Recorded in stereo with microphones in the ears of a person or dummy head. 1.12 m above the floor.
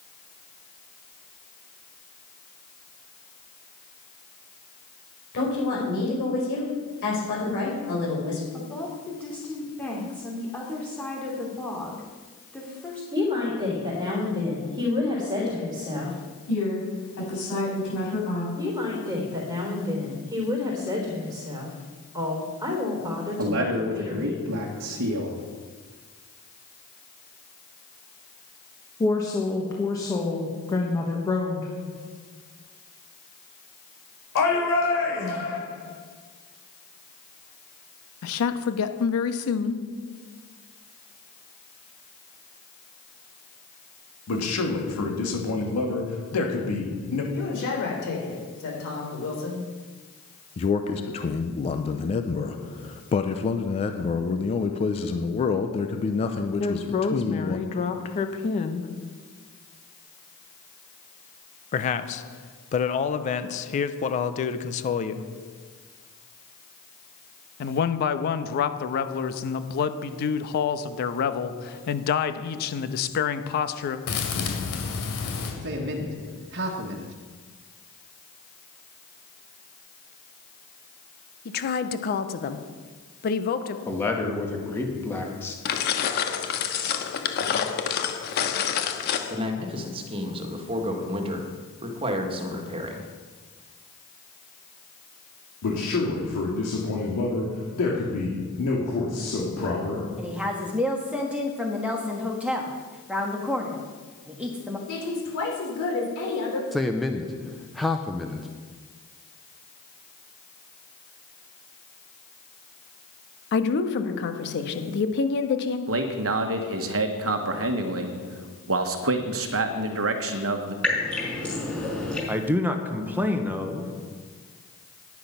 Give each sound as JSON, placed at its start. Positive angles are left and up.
{"t": 5.3, "sound": "a woman speaking", "side_deg": 60, "distance_m": 5.5}
{"t": 8.5, "sound": "a woman speaking", "side_deg": 5, "distance_m": 3.0}
{"t": 13.1, "sound": "a woman speaking", "side_deg": -15, "distance_m": 3.5}
{"t": 16.5, "sound": "a woman speaking", "side_deg": 85, "distance_m": 7.0}
{"t": 18.6, "sound": "a woman speaking", "side_deg": -15, "distance_m": 3.5}
{"t": 23.4, "sound": "a man speaking", "side_deg": -65, "distance_m": 1.5}
{"t": 29.0, "sound": "a woman speaking", "side_deg": 15, "distance_m": 1.4}
{"t": 34.4, "sound": "a shout", "side_deg": 65, "distance_m": 4.5}
{"t": 38.2, "sound": "a woman speaking", "side_deg": 75, "distance_m": 1.1}
{"t": 44.3, "sound": "a man speaking", "side_deg": 75, "distance_m": 2.5}
{"t": 47.3, "sound": "a man speaking", "side_deg": 65, "distance_m": 3.5}
{"t": 50.6, "sound": "a man speaking", "side_deg": 25, "distance_m": 0.7}
{"t": 56.6, "sound": "a woman speaking", "side_deg": 30, "distance_m": 1.1}
{"t": 61.7, "sound": "a man speaking", "side_deg": 35, "distance_m": 0.7}
{"t": 67.6, "sound": "a man speaking", "side_deg": 50, "distance_m": 0.9}
{"t": 74.1, "sound": "a thud", "side_deg": 80, "distance_m": 2.5}
{"t": 75.6, "sound": "a man speaking", "side_deg": -55, "distance_m": 1.4}
{"t": 81.5, "sound": "a woman speaking", "side_deg": 45, "distance_m": 0.9}
{"t": 83.9, "sound": "a man speaking", "side_deg": 10, "distance_m": 2.0}
{"t": 85.7, "sound": "keys jangling", "side_deg": 50, "distance_m": 1.3}
{"t": 89.3, "sound": "a man speaking", "side_deg": -30, "distance_m": 1.8}
{"t": 95.6, "sound": "a man speaking", "side_deg": 70, "distance_m": 2.0}
{"t": 100.2, "sound": "a woman speaking", "side_deg": -5, "distance_m": 1.7}
{"t": 104.9, "sound": "a woman speaking", "side_deg": 70, "distance_m": 4.0}
{"t": 106.7, "sound": "a man speaking", "side_deg": 0, "distance_m": 0.6}
{"t": 113.5, "sound": "a woman speaking", "side_deg": 55, "distance_m": 1.4}
{"t": 115.9, "sound": "a man speaking", "side_deg": -65, "distance_m": 1.3}
{"t": 120.8, "sound": "dripping", "side_deg": 5, "distance_m": 6.0}
{"t": 122.3, "sound": "a man speaking", "side_deg": -10, "distance_m": 1.1}